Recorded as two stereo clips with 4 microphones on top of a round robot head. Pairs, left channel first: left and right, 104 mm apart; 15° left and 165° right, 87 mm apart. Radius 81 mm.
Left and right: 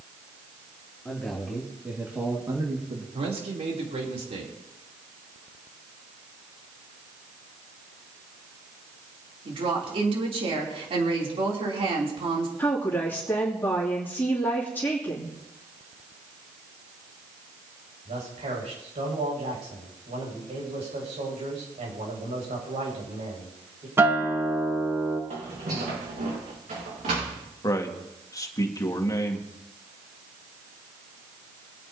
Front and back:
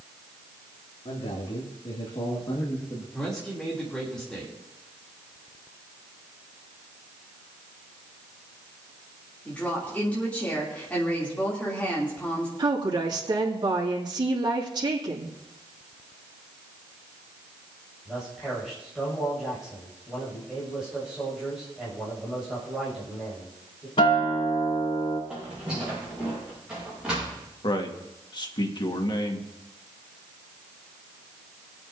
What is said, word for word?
Undoubtedly, it had fallen underneath the. Kerensky made the great mistake. He dropped into a chair and raised both her hands, palms. How could I stand by and see life taken? Thus perished Stonewall Jackson, one of the ablest of soldiers and one of the most upright of men. Pray, speak your name.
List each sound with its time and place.
1.1 s a man speaking: 5° left, 2.5 m; by 3.0 s 60° right, 1.9 m
3.1 s a man speaking: 70° right, 3 m
9.4 s a woman speaking: 65° right, 3 m
12.6 s a woman speaking: 160° left, 2.5 m
18.1 s a man speaking: 80° right, 7 m
24.0 s a guitar: 25° right, 5.5 m
25.3 s footsteps: 90° right, 4 m
27.6 s a man speaking: 35° left, 1.9 m